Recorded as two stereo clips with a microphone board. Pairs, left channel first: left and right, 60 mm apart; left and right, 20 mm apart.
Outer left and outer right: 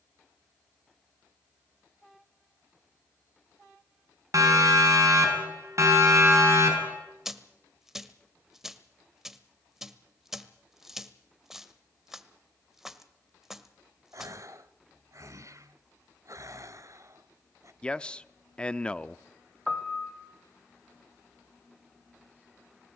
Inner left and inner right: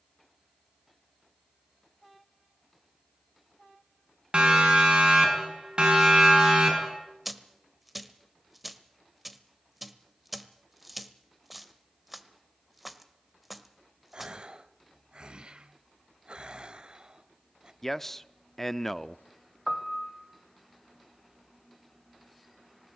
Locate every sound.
4.3 s a siren: 70° right (ahead or behind), 5.5 m; by 7.0 s 45° right (ahead or behind), 6 m
7.2 s a dropped coin: 5° right (ahead or behind), 1.2 m
14.1 s a gasp: 60° right (ahead or behind), 0.9 m
17.8 s a man speaking: 15° left (ahead or behind), 0.6 m
19.7 s a piano: centre (ahead or behind), 1.3 m